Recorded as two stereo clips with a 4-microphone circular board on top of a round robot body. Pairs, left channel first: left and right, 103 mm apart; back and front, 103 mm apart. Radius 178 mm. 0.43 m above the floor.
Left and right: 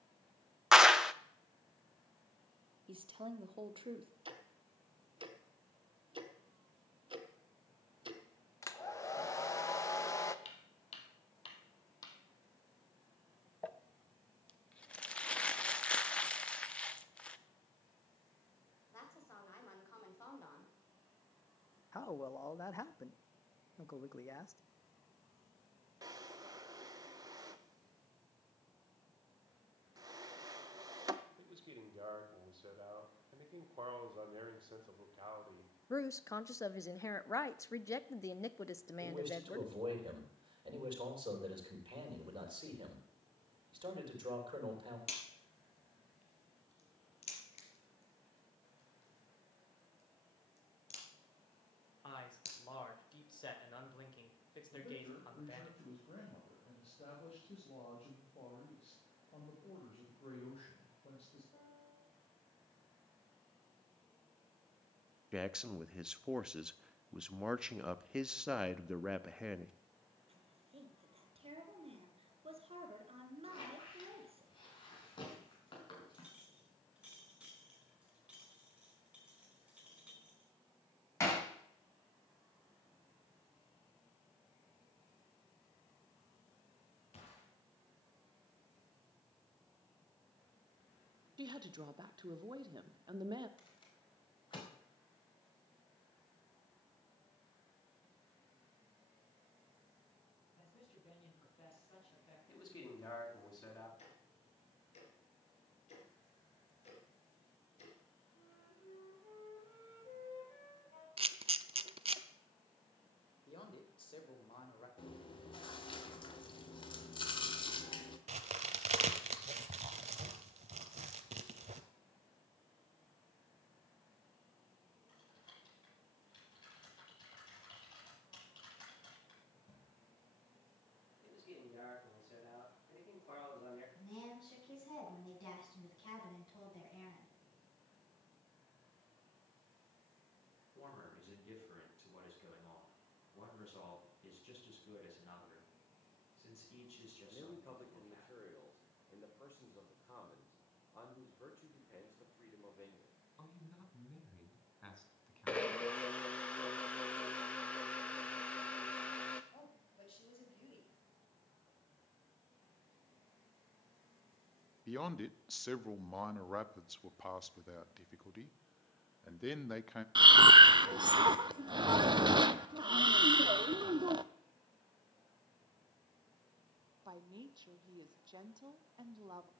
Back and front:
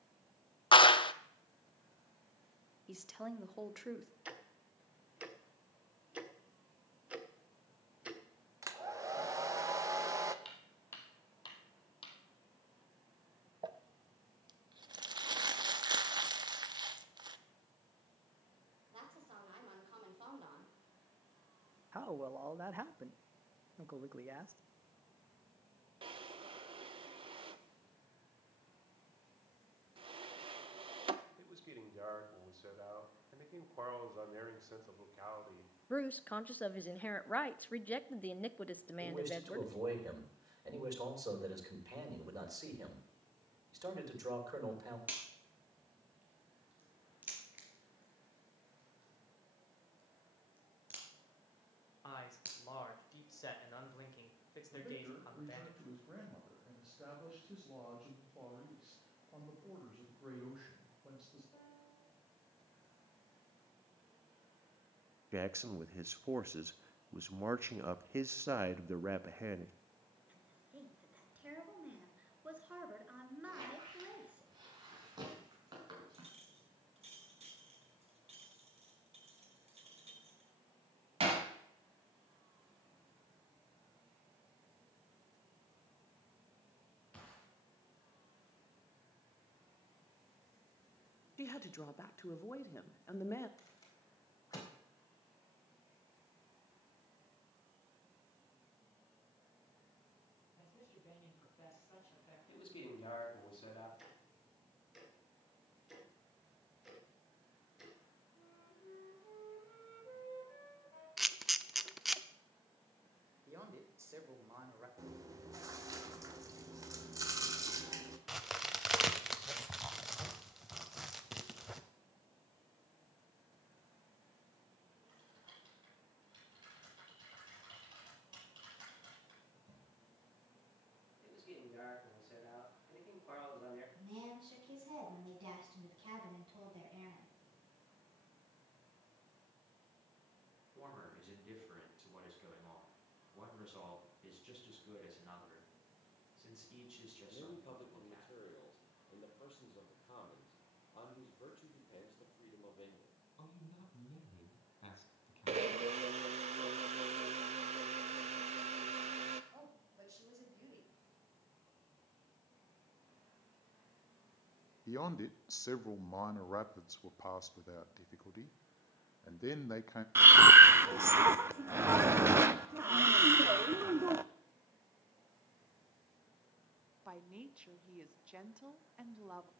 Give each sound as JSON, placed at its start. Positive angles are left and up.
{"t": 0.7, "sound": "a clap", "azimuth_deg": -175, "distance_m": 0.8}
{"t": 2.9, "sound": "a woman speaking", "azimuth_deg": -90, "distance_m": 1.4}
{"t": 4.2, "sound": "ticking", "azimuth_deg": -75, "distance_m": 1.5}
{"t": 8.6, "sound": "a hair dryer", "azimuth_deg": 45, "distance_m": 1.2}
{"t": 10.4, "sound": "footsteps", "azimuth_deg": 95, "distance_m": 1.2}
{"t": 13.6, "sound": "crumpling", "azimuth_deg": 15, "distance_m": 1.0}
{"t": 18.9, "sound": "a woman speaking", "azimuth_deg": 25, "distance_m": 3.5}
{"t": 21.9, "sound": "a man speaking", "azimuth_deg": 50, "distance_m": 0.8}
{"t": 26.0, "sound": "a drawer", "azimuth_deg": -35, "distance_m": 0.7}
{"t": 31.4, "sound": "a man speaking", "azimuth_deg": -55, "distance_m": 2.5}
{"t": 35.9, "sound": "a woman speaking", "azimuth_deg": 120, "distance_m": 0.8}
{"t": 39.0, "sound": "a man speaking", "azimuth_deg": -50, "distance_m": 3.5}
{"t": 45.1, "sound": "a crack", "azimuth_deg": 75, "distance_m": 3.0}
{"t": 52.0, "sound": "a man speaking", "azimuth_deg": 130, "distance_m": 3.0}
{"t": 54.7, "sound": "a man speaking", "azimuth_deg": 85, "distance_m": 3.5}
{"t": 61.5, "sound": "a piano", "azimuth_deg": 120, "distance_m": 5.0}
{"t": 65.3, "sound": "a man speaking", "azimuth_deg": -15, "distance_m": 0.8}
{"t": 70.3, "sound": "a woman speaking", "azimuth_deg": -75, "distance_m": 4.0}
{"t": 73.5, "sound": "a squeak", "azimuth_deg": 50, "distance_m": 4.5}
{"t": 76.1, "sound": "a clink", "azimuth_deg": -10, "distance_m": 4.5}
{"t": 81.2, "sound": "hammering", "azimuth_deg": 25, "distance_m": 4.0}
{"t": 87.1, "sound": "a gunshot", "azimuth_deg": 100, "distance_m": 4.0}
{"t": 91.4, "sound": "a woman speaking", "azimuth_deg": -120, "distance_m": 1.4}
{"t": 93.6, "sound": "a rattle", "azimuth_deg": 125, "distance_m": 4.0}
{"t": 100.6, "sound": "a man speaking", "azimuth_deg": 115, "distance_m": 7.5}
{"t": 102.5, "sound": "a man speaking", "azimuth_deg": 140, "distance_m": 4.5}
{"t": 104.0, "sound": "ticking", "azimuth_deg": 85, "distance_m": 4.0}
{"t": 108.3, "sound": "a flute", "azimuth_deg": 115, "distance_m": 9.0}
{"t": 111.2, "sound": "a camera shutter", "azimuth_deg": -90, "distance_m": 0.8}
{"t": 113.5, "sound": "a man speaking", "azimuth_deg": 60, "distance_m": 2.5}
{"t": 115.0, "sound": "chewing", "azimuth_deg": 55, "distance_m": 1.5}
{"t": 118.3, "sound": "a crack", "azimuth_deg": -90, "distance_m": 0.6}
{"t": 125.1, "sound": "typing on a keyboard", "azimuth_deg": 45, "distance_m": 6.0}
{"t": 131.2, "sound": "a man speaking", "azimuth_deg": 100, "distance_m": 9.0}
{"t": 133.9, "sound": "a woman speaking", "azimuth_deg": 40, "distance_m": 5.5}
{"t": 140.8, "sound": "a man speaking", "azimuth_deg": 85, "distance_m": 7.0}
{"t": 147.2, "sound": "a man speaking", "azimuth_deg": 155, "distance_m": 1.9}
{"t": 153.4, "sound": "a man speaking", "azimuth_deg": 170, "distance_m": 3.5}
{"t": 155.5, "sound": "a blender", "azimuth_deg": 10, "distance_m": 0.6}
{"t": 159.5, "sound": "a woman speaking", "azimuth_deg": 60, "distance_m": 4.5}
{"t": 164.9, "sound": "a man speaking", "azimuth_deg": 175, "distance_m": 0.9}
{"t": 170.2, "sound": "breathing", "azimuth_deg": -60, "distance_m": 0.7}
{"t": 177.1, "sound": "a woman speaking", "azimuth_deg": -75, "distance_m": 1.1}